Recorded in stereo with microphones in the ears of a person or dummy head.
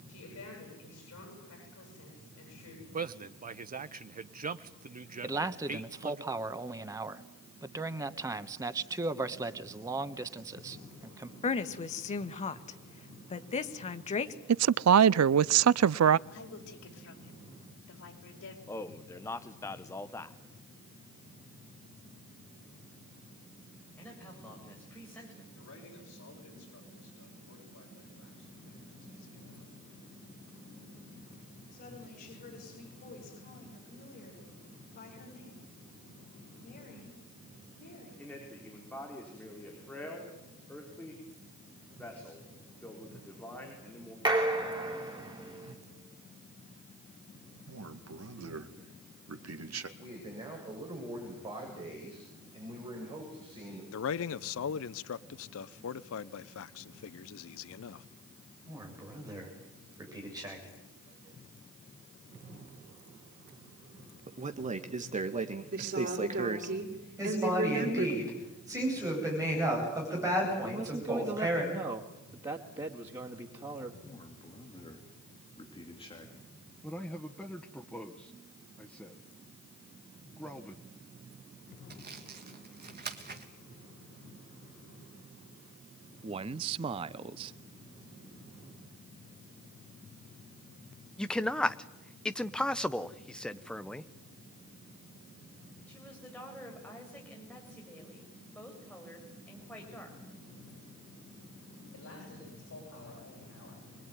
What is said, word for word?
He abandoned a strong practical sense and shrewd. The president, by his action, had jumped the new general. It lasted in its full power only an hour, but during that time snatched two of our sledges long distances. And furnace was soon hot, but this time Drake's... It supplied her with such a variety... I will take it from him. The Viper Dev... Oh, they're not as bad as all that. Anna Pavlov has presentiment. The writing of solid instructions done fortified by facts and figures is easy enough. Suddenly she heard a sweet voice calling her familiarly by her name. Mary. Mary. In it, the human body is merely a frail, earthly vessel filled with the divine and immortal. Poor brother, repeated Shep. We had been out a little more than five days, and we were in hopes of seeing... The writing of solid instructive stuff fortified by facts and figures is easy enough. Poor brother, repeated Shaggy. But what light is there lighting a face like hers? His body, indeed, seems to have been made up of the bad points of both parents. No, but that bed was going to be taller. Poor brother, repeated Shaggy. But I have a better to propose, I said. Grauben. One smiles. You cannot. It's impossible, he said firmly. She was the daughter of Isaac and Betsy Bailey, both colored and quite dark.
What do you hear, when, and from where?
0.1 s a woman speaking: 85° left, 9.5 m
2.9 s a man speaking: 40° right (ahead or behind), 0.9 m
5.2 s a man speaking: 15° right (ahead or behind), 1.2 m
11.4 s a woman speaking: 40° left (ahead or behind), 1.4 m
14.5 s a woman speaking: 80° right, 0.5 m
16.3 s a woman speaking: 85° left, 5 m
18.7 s a man speaking: 20° left (ahead or behind), 1.3 m
24.0 s a man speaking: 10° left (ahead or behind), 8.5 m
25.6 s a man speaking: 85° left, 7 m
31.7 s a woman speaking: 55° left (ahead or behind), 6.5 m
38.2 s a man speaking: 10° left (ahead or behind), 4 m
44.2 s dishes clattering: 15° right (ahead or behind), 3 m
47.7 s a man speaking: 80° right, 2 m
50.0 s a man speaking: 25° right (ahead or behind), 5.5 m
53.9 s a man speaking: 75° left (ahead or behind), 0.7 m
58.6 s a man speaking: 15° right (ahead or behind), 6 m
64.3 s a man speaking: 35° right (ahead or behind), 1.6 m
65.7 s a woman speaking: 50° right (ahead or behind), 3.5 m
67.2 s a woman speaking: 10° right (ahead or behind), 9 m
70.6 s a man speaking: 25° right (ahead or behind), 2 m
74.0 s a man speaking: 30° left (ahead or behind), 2.5 m
76.8 s a man speaking: 5° left (ahead or behind), 1.3 m
81.9 s sawing: 50° right (ahead or behind), 1.6 m
86.2 s a man speaking: 30° right (ahead or behind), 0.8 m
91.2 s a man speaking: 5° left (ahead or behind), 0.7 m
95.9 s a woman speaking: 10° left (ahead or behind), 6 m
101.9 s a man speaking: 80° left, 8 m